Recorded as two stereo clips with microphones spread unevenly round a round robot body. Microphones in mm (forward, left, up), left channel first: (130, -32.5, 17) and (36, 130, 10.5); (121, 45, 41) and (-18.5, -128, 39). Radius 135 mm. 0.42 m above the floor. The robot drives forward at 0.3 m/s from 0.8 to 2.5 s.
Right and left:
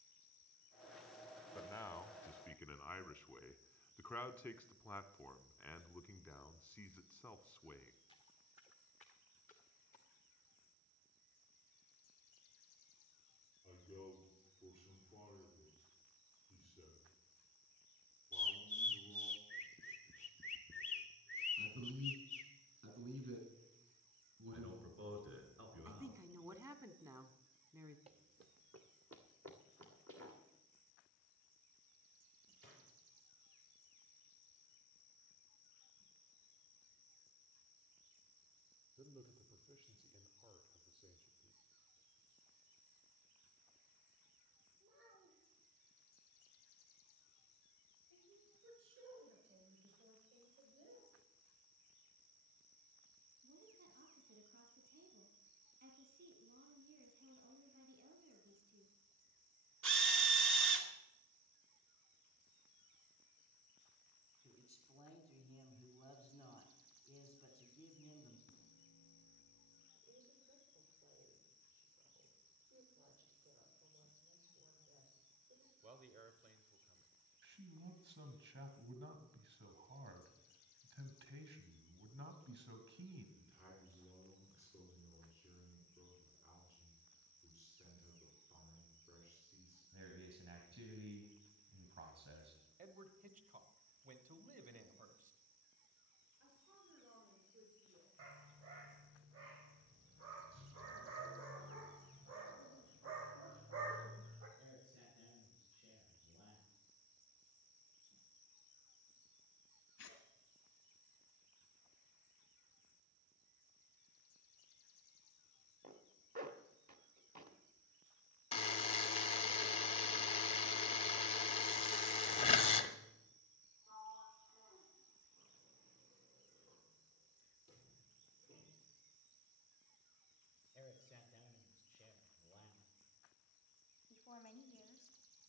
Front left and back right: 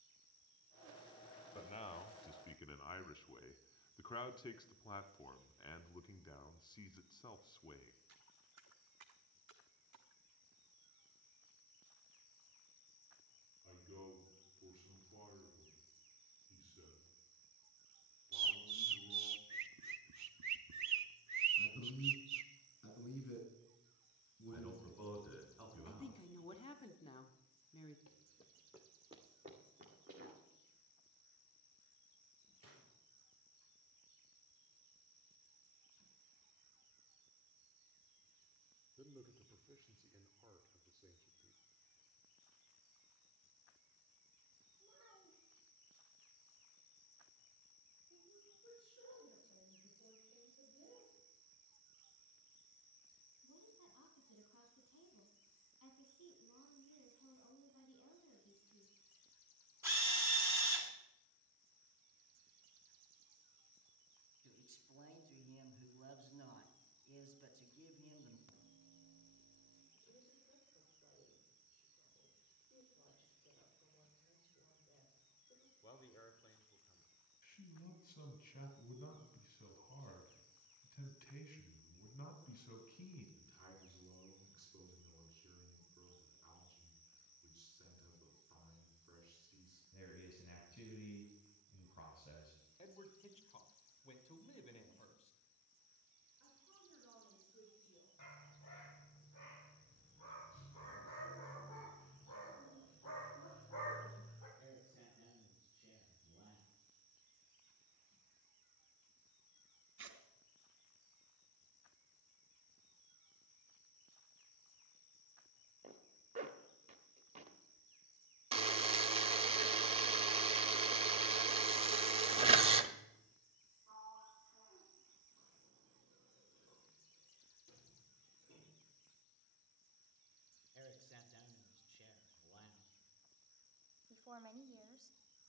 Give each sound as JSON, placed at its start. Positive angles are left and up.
{"t": 1.6, "sound": "a man speaking", "azimuth_deg": 10, "distance_m": 0.9}
{"t": 8.1, "sound": "footsteps", "azimuth_deg": -170, "distance_m": 0.9}
{"t": 13.6, "sound": "a man speaking", "azimuth_deg": -170, "distance_m": 8.5}
{"t": 18.3, "sound": "a bird", "azimuth_deg": -140, "distance_m": 0.8}
{"t": 21.6, "sound": "a man speaking", "azimuth_deg": 100, "distance_m": 4.0}
{"t": 24.5, "sound": "a man speaking", "azimuth_deg": 145, "distance_m": 4.5}
{"t": 25.9, "sound": "a woman speaking", "azimuth_deg": 75, "distance_m": 1.2}
{"t": 28.1, "sound": "running footsteps", "azimuth_deg": 65, "distance_m": 0.6}
{"t": 32.6, "sound": "a gunshot", "azimuth_deg": 160, "distance_m": 7.0}
{"t": 39.0, "sound": "a man speaking", "azimuth_deg": 165, "distance_m": 1.0}
{"t": 44.8, "sound": "a child speaking", "azimuth_deg": 155, "distance_m": 7.5}
{"t": 48.1, "sound": "a woman speaking", "azimuth_deg": 125, "distance_m": 7.0}
{"t": 53.4, "sound": "a woman speaking", "azimuth_deg": 90, "distance_m": 3.5}
{"t": 59.8, "sound": "a drill", "azimuth_deg": 150, "distance_m": 2.0}
{"t": 64.4, "sound": "a man speaking", "azimuth_deg": -165, "distance_m": 2.5}
{"t": 68.5, "sound": "a microwave", "azimuth_deg": -100, "distance_m": 2.0}
{"t": 69.9, "sound": "a woman speaking", "azimuth_deg": 140, "distance_m": 9.5}
{"t": 75.8, "sound": "a man speaking", "azimuth_deg": 120, "distance_m": 1.1}
{"t": 77.4, "sound": "a man speaking", "azimuth_deg": 105, "distance_m": 2.5}
{"t": 83.4, "sound": "a man speaking", "azimuth_deg": -160, "distance_m": 6.0}
{"t": 89.9, "sound": "a man speaking", "azimuth_deg": 105, "distance_m": 2.5}
{"t": 92.8, "sound": "a man speaking", "azimuth_deg": 105, "distance_m": 1.4}
{"t": 96.4, "sound": "a woman speaking", "azimuth_deg": 145, "distance_m": 6.0}
{"t": 98.2, "sound": "a dog barking", "azimuth_deg": 115, "distance_m": 4.0}
{"t": 104.6, "sound": "a man speaking", "azimuth_deg": 130, "distance_m": 6.0}
{"t": 110.0, "sound": "tearing paper", "azimuth_deg": -95, "distance_m": 2.0}
{"t": 115.8, "sound": "a zipper", "azimuth_deg": 175, "distance_m": 1.0}
{"t": 118.5, "sound": "a buzzer", "azimuth_deg": -95, "distance_m": 1.0}
{"t": 123.9, "sound": "a sliding door", "azimuth_deg": 180, "distance_m": 7.0}
{"t": 130.7, "sound": "a man speaking", "azimuth_deg": -140, "distance_m": 2.0}
{"t": 134.1, "sound": "a woman speaking", "azimuth_deg": -70, "distance_m": 0.9}